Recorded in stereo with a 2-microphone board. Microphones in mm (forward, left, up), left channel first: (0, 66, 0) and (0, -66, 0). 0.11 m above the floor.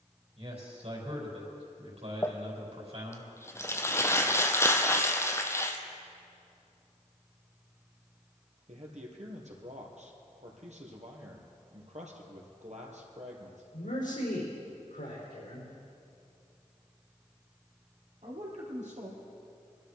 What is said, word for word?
Yes, I heard of it, replied another profound. They had the appearance of rocks or pieces of iron encrusted with glass fragments. Mercy! Cried Karen. I want to consult.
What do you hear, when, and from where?
0.4 s a man speaking: 55° right (ahead or behind), 4.5 m
2.2 s crumpling: 20° left (ahead or behind), 1.2 m
8.7 s a man speaking: 65° right (ahead or behind), 2.5 m
13.7 s a man speaking: 75° left (ahead or behind), 4.5 m
18.2 s a man speaking: 65° right (ahead or behind), 4 m